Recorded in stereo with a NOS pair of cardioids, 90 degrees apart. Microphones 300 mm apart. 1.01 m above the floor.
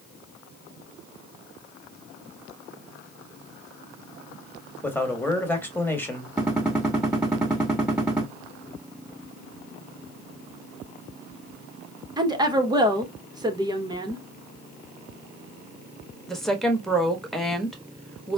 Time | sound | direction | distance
4.8 | a man speaking | 5° left | 1.3 m
6.4 | a gunshot | 5° right | 1.3 m
12.2 | a woman speaking | 15° right | 0.9 m
16.3 | a woman speaking | straight ahead | 1.1 m